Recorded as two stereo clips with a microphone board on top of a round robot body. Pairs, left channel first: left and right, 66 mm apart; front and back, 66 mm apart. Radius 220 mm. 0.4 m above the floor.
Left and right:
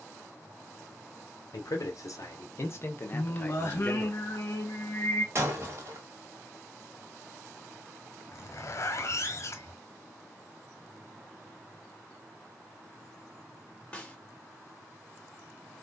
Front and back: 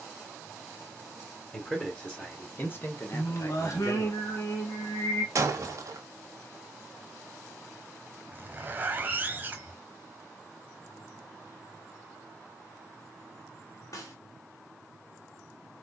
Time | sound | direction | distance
1.5 | a man speaking | 80° left | 1.9 m
3.1 | singing | 45° left | 1.0 m
5.3 | breaking glass | 140° right | 1.4 m
8.3 | a zipper | 125° left | 1.3 m
13.9 | a snare drum | 20° left | 2 m